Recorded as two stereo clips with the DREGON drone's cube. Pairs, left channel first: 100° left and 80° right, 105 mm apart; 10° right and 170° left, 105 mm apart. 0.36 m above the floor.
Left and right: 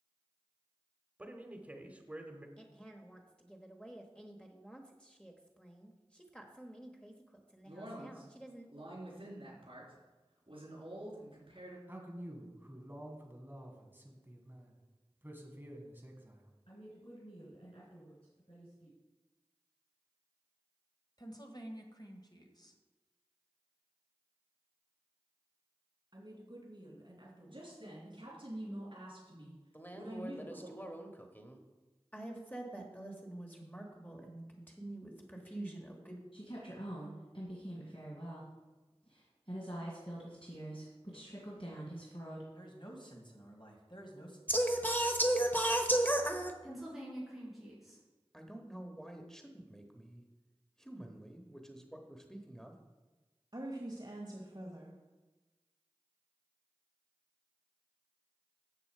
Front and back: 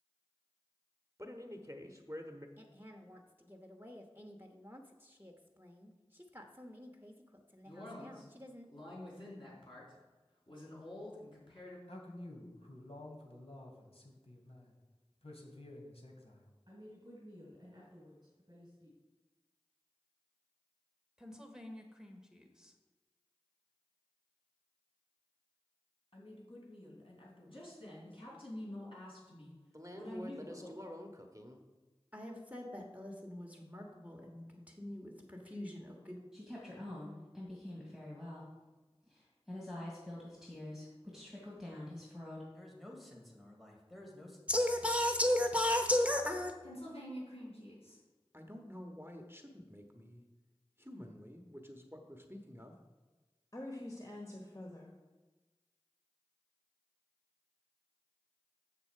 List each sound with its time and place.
1.2 s a man speaking: 145° right, 1.0 m
2.6 s a woman speaking: 160° left, 0.9 m
7.7 s a man speaking: 50° right, 4 m
11.9 s a man speaking: 10° right, 2 m
16.7 s a woman speaking: 120° left, 3.5 m
21.2 s a woman speaking: 90° left, 1.3 m
26.1 s a woman speaking: 35° right, 3 m
27.5 s a woman speaking: 40° right, 5 m
29.7 s a woman speaking: 150° left, 1.1 m
32.1 s a woman speaking: 125° left, 1.5 m
36.3 s a woman speaking: 85° left, 2 m
42.5 s a man speaking: 80° left, 2 m
44.5 s singing: 115° left, 0.9 m
46.6 s a woman speaking: 10° left, 4 m
48.3 s a man speaking: 175° left, 1.0 m
53.5 s a woman speaking: 55° right, 1.3 m